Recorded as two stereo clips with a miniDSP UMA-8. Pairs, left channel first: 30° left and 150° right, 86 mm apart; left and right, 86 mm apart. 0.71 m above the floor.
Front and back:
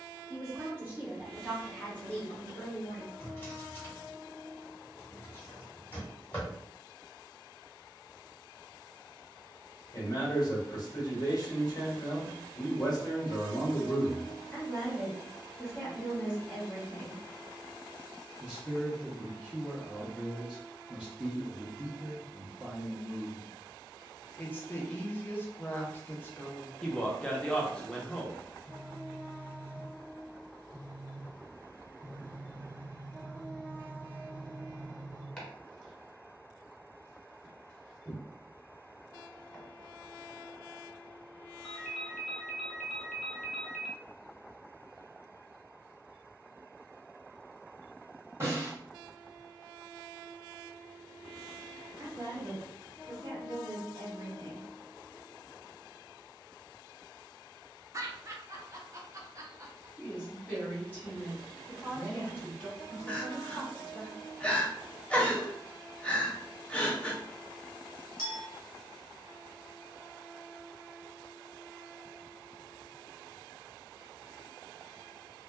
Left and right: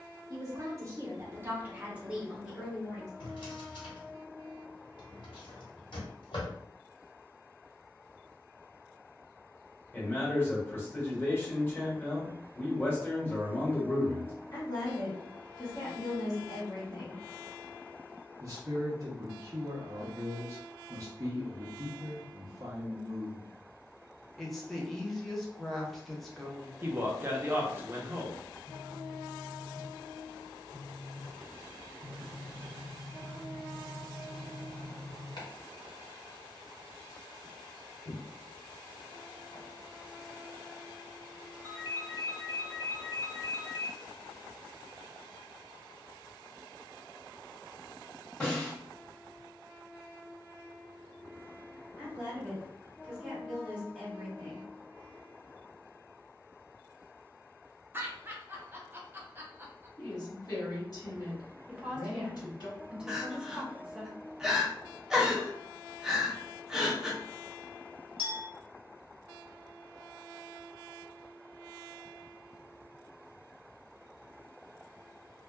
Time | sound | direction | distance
0.3 | a woman speaking | 110° right | 1.1 m
3.2 | a drawer | 100° left | 1.1 m
9.9 | a man speaking | 35° left | 1.1 m
14.5 | a woman speaking | 90° left | 1.1 m
18.4 | a man speaking | 75° right | 0.6 m
24.4 | a woman speaking | 5° left | 0.6 m
26.8 | a man speaking | 40° right | 0.6 m
28.4 | a phone buzzing | 155° right | 1.1 m
35.4 | chopping | 110° left | 1.1 m
41.6 | a ringtone | 55° right | 0.7 m
48.4 | a snare drum | 165° left | 1.4 m
52.0 | a woman speaking | 165° right | 1.3 m
57.9 | laughter | 135° right | 0.6 m
60.0 | a woman speaking | 95° left | 1.4 m
61.7 | a woman speaking | 15° right | 0.7 m
63.1 | crying | 20° right | 0.5 m
68.2 | a clink | 110° left | 1.3 m